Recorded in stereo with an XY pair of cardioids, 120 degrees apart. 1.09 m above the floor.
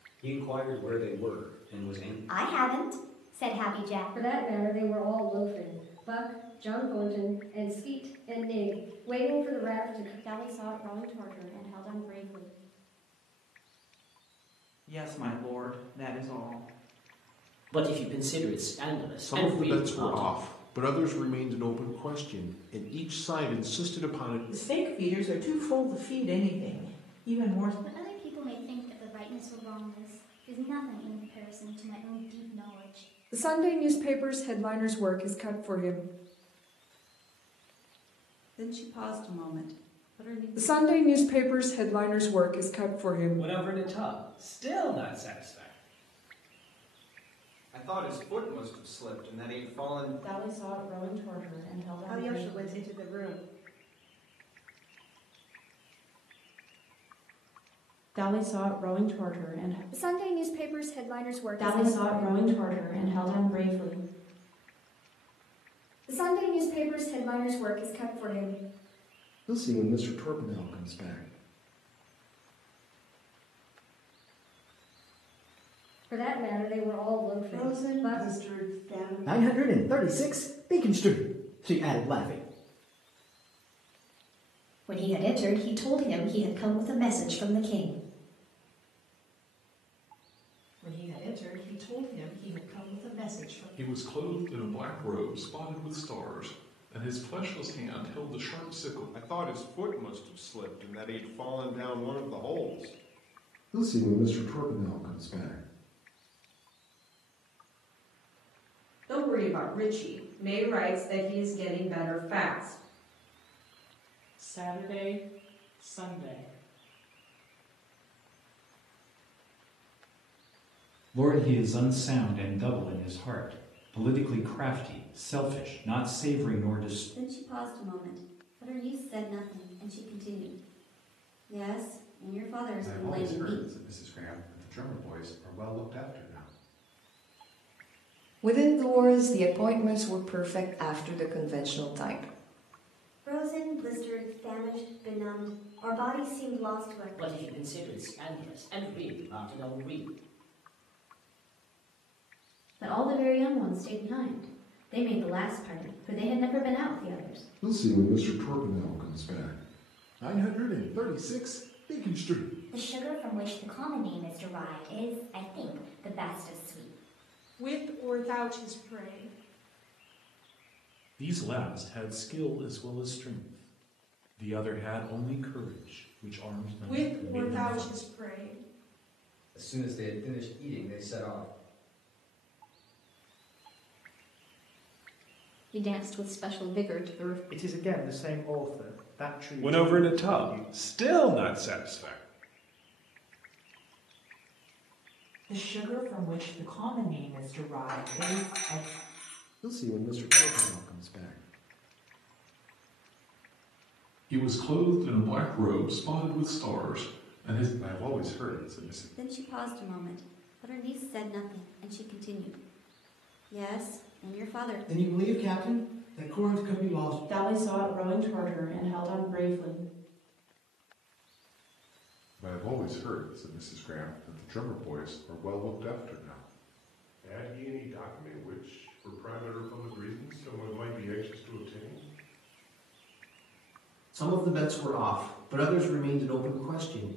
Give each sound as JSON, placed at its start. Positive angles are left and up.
{"t": 0.2, "sound": "a man speaking", "azimuth_deg": 65, "distance_m": 1.4}
{"t": 2.3, "sound": "a woman speaking", "azimuth_deg": 70, "distance_m": 0.9}
{"t": 4.2, "sound": "a woman speaking", "azimuth_deg": -30, "distance_m": 1.1}
{"t": 10.2, "sound": "a woman speaking", "azimuth_deg": -40, "distance_m": 1.1}
{"t": 14.9, "sound": "a woman speaking", "azimuth_deg": 40, "distance_m": 0.9}
{"t": 17.7, "sound": "a man speaking", "azimuth_deg": -40, "distance_m": 0.9}
{"t": 19.3, "sound": "a man speaking", "azimuth_deg": 35, "distance_m": 0.6}
{"t": 24.5, "sound": "a woman speaking", "azimuth_deg": 60, "distance_m": 1.2}
{"t": 27.8, "sound": "a woman speaking", "azimuth_deg": -70, "distance_m": 0.6}
{"t": 33.3, "sound": "a woman speaking", "azimuth_deg": -5, "distance_m": 0.6}
{"t": 38.6, "sound": "a woman speaking", "azimuth_deg": 60, "distance_m": 0.7}
{"t": 40.6, "sound": "a woman speaking", "azimuth_deg": 65, "distance_m": 0.5}
{"t": 43.4, "sound": "a man speaking", "azimuth_deg": -15, "distance_m": 1.3}
{"t": 47.7, "sound": "a man speaking", "azimuth_deg": -50, "distance_m": 1.4}
{"t": 50.2, "sound": "a woman speaking", "azimuth_deg": 35, "distance_m": 1.8}
{"t": 52.1, "sound": "a woman speaking", "azimuth_deg": -65, "distance_m": 0.5}
{"t": 58.2, "sound": "a woman speaking", "azimuth_deg": -20, "distance_m": 0.8}
{"t": 59.9, "sound": "a woman speaking", "azimuth_deg": -20, "distance_m": 0.5}
{"t": 61.6, "sound": "a woman speaking", "azimuth_deg": 55, "distance_m": 1.5}
{"t": 66.1, "sound": "a woman speaking", "azimuth_deg": 70, "distance_m": 1.4}
{"t": 69.5, "sound": "a man speaking", "azimuth_deg": 20, "distance_m": 0.9}
{"t": 76.1, "sound": "a woman speaking", "azimuth_deg": 35, "distance_m": 0.7}
{"t": 77.5, "sound": "a woman speaking", "azimuth_deg": -70, "distance_m": 2.0}
{"t": 79.3, "sound": "a man speaking", "azimuth_deg": 0, "distance_m": 0.5}
{"t": 84.9, "sound": "a woman speaking", "azimuth_deg": -15, "distance_m": 1.1}
{"t": 90.8, "sound": "a woman speaking", "azimuth_deg": -65, "distance_m": 2.0}
{"t": 93.8, "sound": "a man speaking", "azimuth_deg": 0, "distance_m": 1.2}
{"t": 99.1, "sound": "a man speaking", "azimuth_deg": 40, "distance_m": 0.7}
{"t": 103.7, "sound": "a man speaking", "azimuth_deg": 50, "distance_m": 0.9}
{"t": 109.1, "sound": "a woman speaking", "azimuth_deg": -65, "distance_m": 1.7}
{"t": 114.4, "sound": "a woman speaking", "azimuth_deg": -40, "distance_m": 0.9}
{"t": 121.1, "sound": "a man speaking", "azimuth_deg": -25, "distance_m": 1.4}
{"t": 127.2, "sound": "a woman speaking", "azimuth_deg": -15, "distance_m": 1.3}
{"t": 132.8, "sound": "a man speaking", "azimuth_deg": -55, "distance_m": 1.7}
{"t": 138.4, "sound": "a woman speaking", "azimuth_deg": -35, "distance_m": 0.9}
{"t": 143.3, "sound": "a woman speaking", "azimuth_deg": -65, "distance_m": 1.8}
{"t": 147.2, "sound": "a man speaking", "azimuth_deg": -60, "distance_m": 1.5}
{"t": 152.8, "sound": "a woman speaking", "azimuth_deg": 60, "distance_m": 1.1}
{"t": 157.6, "sound": "a man speaking", "azimuth_deg": 50, "distance_m": 0.8}
{"t": 160.2, "sound": "a man speaking", "azimuth_deg": -40, "distance_m": 0.6}
{"t": 162.7, "sound": "a woman speaking", "azimuth_deg": -40, "distance_m": 1.4}
{"t": 167.6, "sound": "a woman speaking", "azimuth_deg": 50, "distance_m": 0.8}
{"t": 171.2, "sound": "a man speaking", "azimuth_deg": 15, "distance_m": 0.8}
{"t": 176.8, "sound": "a woman speaking", "azimuth_deg": -65, "distance_m": 1.9}
{"t": 179.6, "sound": "a man speaking", "azimuth_deg": 40, "distance_m": 1.8}
{"t": 185.7, "sound": "a woman speaking", "azimuth_deg": -5, "distance_m": 0.8}
{"t": 187.5, "sound": "a man speaking", "azimuth_deg": 30, "distance_m": 0.9}
{"t": 189.6, "sound": "a man speaking", "azimuth_deg": -45, "distance_m": 0.6}
{"t": 195.5, "sound": "a woman speaking", "azimuth_deg": -65, "distance_m": 2.0}
{"t": 197.9, "sound": "a doorbell", "azimuth_deg": 30, "distance_m": 2.0}
{"t": 199.6, "sound": "a man speaking", "azimuth_deg": 40, "distance_m": 0.6}
{"t": 204.3, "sound": "a man speaking", "azimuth_deg": -60, "distance_m": 1.9}
{"t": 207.8, "sound": "a man speaking", "azimuth_deg": -10, "distance_m": 1.0}
{"t": 209.2, "sound": "a woman speaking", "azimuth_deg": 50, "distance_m": 0.6}
{"t": 214.9, "sound": "a man speaking", "azimuth_deg": 40, "distance_m": 2.0}
{"t": 217.3, "sound": "a woman speaking", "azimuth_deg": -60, "distance_m": 1.3}
{"t": 222.4, "sound": "a man speaking", "azimuth_deg": 60, "distance_m": 0.6}
{"t": 227.2, "sound": "a man speaking", "azimuth_deg": 60, "distance_m": 1.4}
{"t": 234.2, "sound": "a man speaking", "azimuth_deg": -70, "distance_m": 2.0}